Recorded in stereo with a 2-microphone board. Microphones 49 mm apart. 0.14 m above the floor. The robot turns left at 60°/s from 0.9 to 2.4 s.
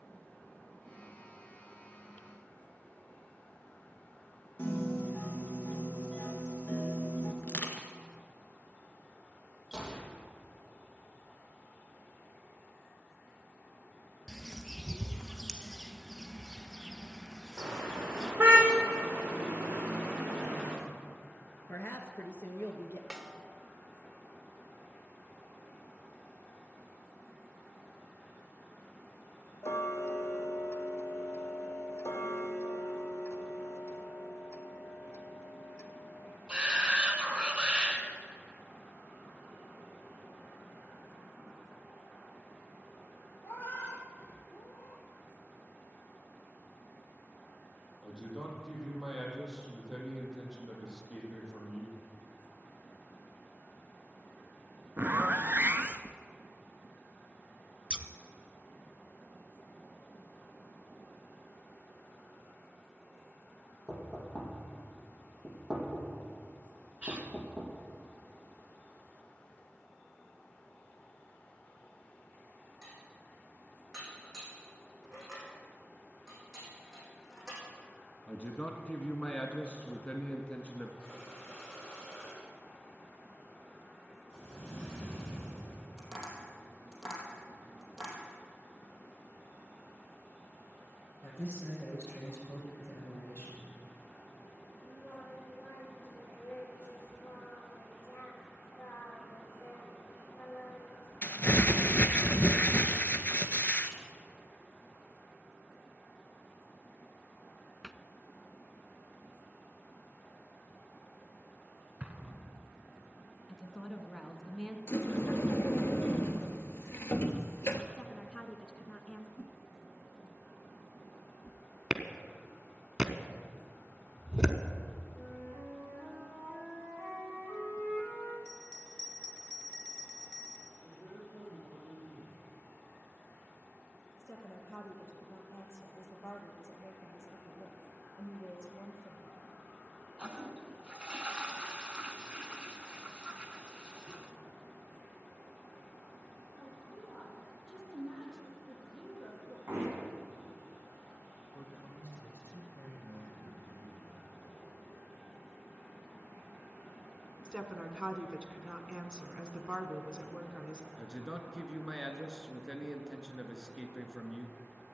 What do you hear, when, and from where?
4.6 s a piano: 45° left (ahead or behind), 2 m
7.4 s crushing: 40° left (ahead or behind), 1.5 m
9.7 s a gunshot: 5° right (ahead or behind), 2.5 m
14.3 s a bird: 5° left (ahead or behind), 0.8 m
17.6 s a car horn: 35° right (ahead or behind), 5 m
21.7 s a woman speaking: 50° left (ahead or behind), 1.7 m
23.1 s a snare drum: 5° right (ahead or behind), 1.0 m
29.6 s ticking: 85° left, 1.2 m
36.5 s a shout: 20° right (ahead or behind), 1.5 m
43.4 s a cat meowing: 55° left (ahead or behind), 1.8 m
48.0 s a man speaking: 10° right (ahead or behind), 5 m
55.0 s a zipper: 40° right (ahead or behind), 0.5 m
57.9 s scissors: 20° right (ahead or behind), 0.8 m
63.9 s knocking: centre (ahead or behind), 5.5 m
67.0 s whispering: 25° right (ahead or behind), 2 m
72.8 s dishes clattering: 10° right (ahead or behind), 6 m
78.3 s a man speaking: 25° left (ahead or behind), 1.3 m
81.0 s breathing: 20° left (ahead or behind), 6 m
86.0 s tapping: 5° right (ahead or behind), 3.5 m
91.2 s a man speaking: 40° left (ahead or behind), 6 m
94.8 s singing: 45° left (ahead or behind), 5 m
101.2 s crumpling: 35° left (ahead or behind), 0.8 m
107.8 s a cupboard door: 5° left (ahead or behind), 0.5 m
112.0 s an explosion: 25° right (ahead or behind), 1.0 m
113.5 s a woman speaking: 10° left (ahead or behind), 1.6 m
114.9 s a sliding door: 55° left (ahead or behind), 1.1 m
117.9 s a woman speaking: 20° left (ahead or behind), 1.2 m
119.4 s a whoosh: 15° left (ahead or behind), 0.7 m
121.9 s a clap: 15° right (ahead or behind), 0.9 m
125.2 s a flute: 15° right (ahead or behind), 7 m
128.4 s a bell: 10° left (ahead or behind), 2.5 m
130.8 s a man speaking: 25° right (ahead or behind), 4.5 m
134.2 s a woman speaking: 60° left (ahead or behind), 4 m
140.2 s a toilet flushing: 20° right (ahead or behind), 1.0 m
146.5 s a woman speaking: 10° right (ahead or behind), 4.5 m
149.7 s hammering: 50° right (ahead or behind), 6 m
151.5 s a man speaking: 50° left (ahead or behind), 4 m
157.4 s a woman speaking: 20° right (ahead or behind), 1.1 m
161.0 s a man speaking: 5° right (ahead or behind), 1.5 m